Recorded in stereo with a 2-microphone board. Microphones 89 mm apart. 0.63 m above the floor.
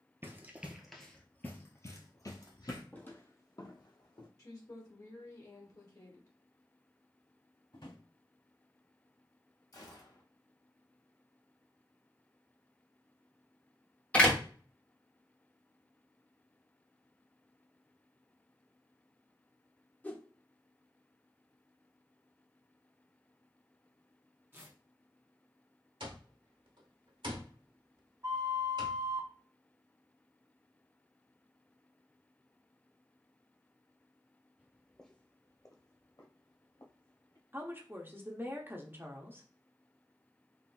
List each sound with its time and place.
0.2 s running footsteps: 30° right (ahead or behind), 0.8 m; by 2.8 s 55° left (ahead or behind), 1.3 m
2.9 s footsteps: 15° left (ahead or behind), 1.0 m; by 4.3 s 65° left (ahead or behind), 1.3 m
4.4 s a woman speaking: 45° left (ahead or behind), 1.1 m
7.7 s a drawer: 80° left, 2 m
9.7 s a gunshot: 45° left (ahead or behind), 0.9 m
14.1 s a door slam: 15° left (ahead or behind), 0.9 m
20.0 s a whoosh: 20° left (ahead or behind), 0.6 m
24.5 s tearing paper: 25° right (ahead or behind), 0.9 m
26.0 s an alarm clock: 75° right (ahead or behind), 1.0 m
28.2 s a flute: 35° right (ahead or behind), 0.7 m
34.6 s footsteps: 20° right (ahead or behind), 0.6 m; by 37.4 s 70° left (ahead or behind), 1.9 m
37.5 s a woman speaking: 25° right (ahead or behind), 0.6 m